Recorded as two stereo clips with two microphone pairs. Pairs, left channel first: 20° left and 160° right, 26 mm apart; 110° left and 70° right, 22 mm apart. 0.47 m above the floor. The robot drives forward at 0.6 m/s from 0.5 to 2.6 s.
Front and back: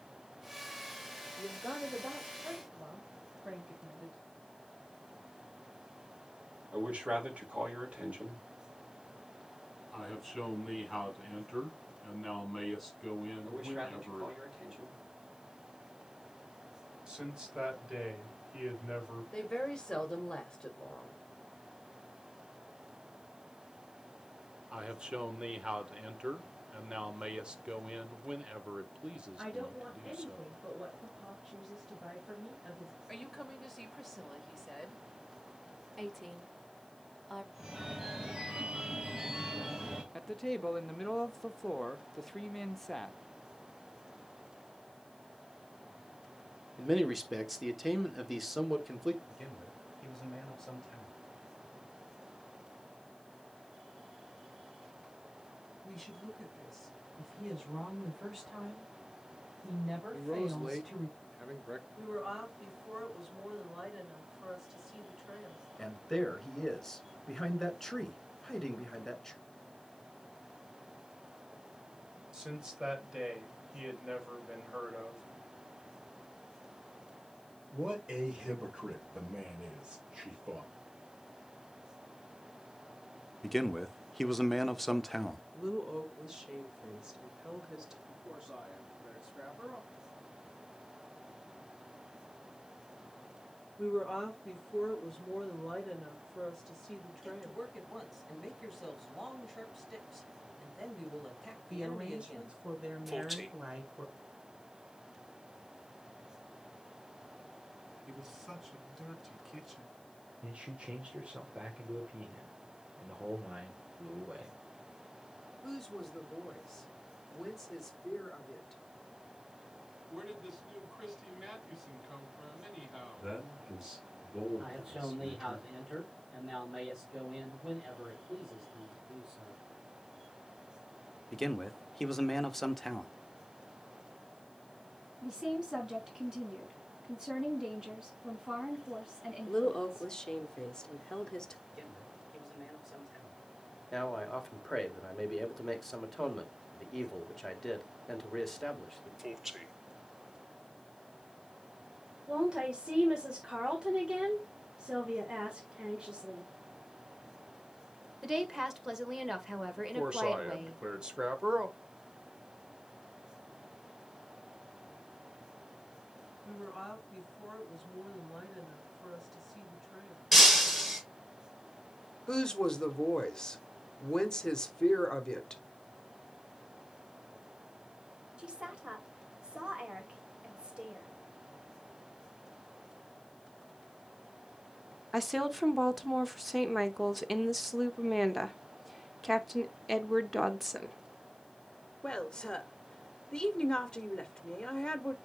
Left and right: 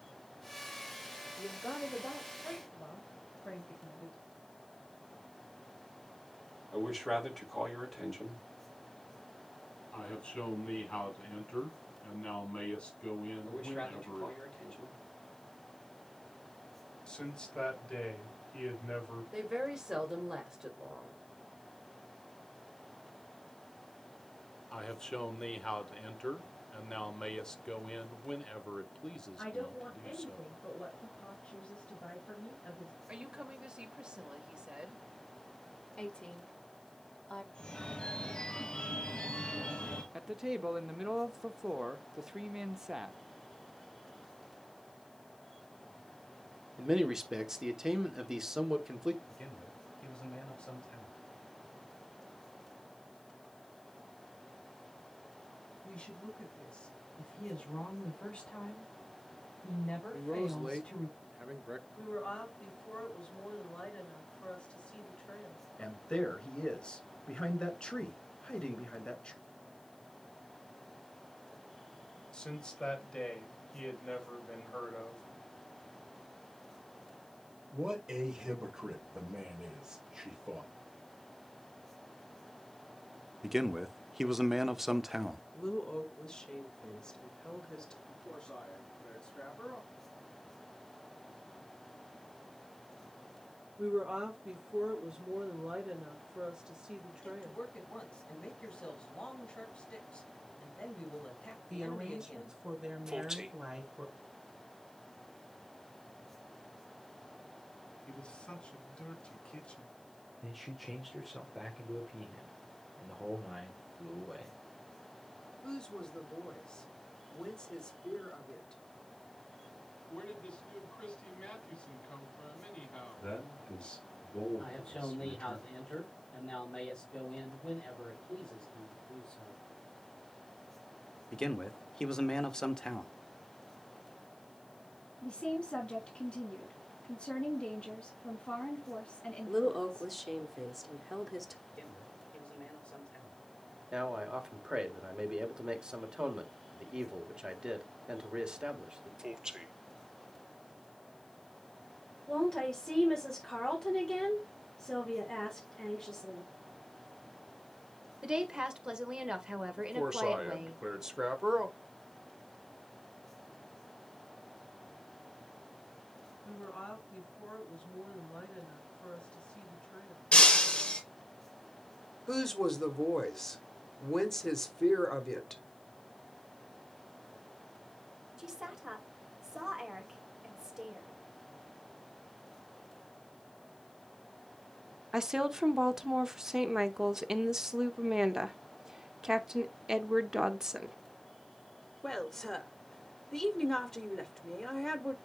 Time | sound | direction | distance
1.4 | a woman speaking | 135° left | 1.4 m
6.7 | a man speaking | 160° right | 2.5 m
9.9 | a man speaking | 115° left | 5.5 m
13.4 | a man speaking | 130° left | 4 m
17.1 | a man speaking | 150° left | 4 m
19.3 | a woman speaking | 25° right | 1.6 m
24.7 | a man speaking | 165° left | 1.2 m
29.4 | a woman speaking | 105° left | 4.5 m
33.1 | a woman speaking | 70° right | 1.9 m
36.0 | a woman speaking | 115° left | 1.2 m
37.5 | a phone ringing | 140° left | 2 m
40.1 | a man speaking | 50° right | 0.8 m
46.8 | a man speaking | 80° right | 1.2 m
49.3 | a man speaking | 110° left | 2.5 m
55.8 | a woman speaking | 105° left | 3.5 m
57.2 | a woman speaking | 120° left | 4.5 m
60.1 | a man speaking | 100° right | 0.8 m
62.0 | a woman speaking | 135° left | 6.5 m
65.8 | a man speaking | 95° left | 2.5 m
72.3 | a man speaking | 145° left | 3 m
77.7 | a man speaking | 105° right | 2 m
83.4 | a man speaking | 55° right | 0.7 m
85.5 | a woman speaking | 145° left | 1.7 m
88.1 | a man speaking | 135° left | 4.5 m
93.8 | a woman speaking | 70° right | 1.2 m
97.2 | a woman speaking | 115° left | 3.5 m
101.7 | a woman speaking | 115° right | 3 m
103.1 | a man speaking | 80° right | 0.8 m
108.1 | a man speaking | 125° left | 3.5 m
110.4 | a man speaking | 160° right | 1.6 m
115.6 | a woman speaking | 115° left | 1.8 m
120.1 | a man speaking | 125° left | 3 m
123.2 | a man speaking | 130° left | 4.5 m
124.6 | a man speaking | 125° left | 3.5 m
131.3 | a man speaking | 95° left | 0.9 m
135.2 | a woman speaking | 140° left | 4 m
139.5 | a woman speaking | 20° left | 1.1 m
141.7 | a man speaking | 120° left | 6 m
143.9 | a man speaking | 65° right | 1.7 m
149.2 | a man speaking | 90° right | 0.9 m
152.3 | a woman speaking | 160° left | 1.9 m
158.2 | a woman speaking | 95° right | 1.6 m
159.8 | a man speaking | 120° right | 1.2 m
166.4 | a woman speaking | 115° left | 4.5 m
170.3 | breaking glass | 120° left | 4.5 m
172.3 | a woman speaking | 55° left | 1.2 m
178.4 | a woman speaking | 125° right | 2.5 m
185.1 | a woman speaking | 80° right | 0.9 m
192.0 | a woman speaking | 55° left | 1.2 m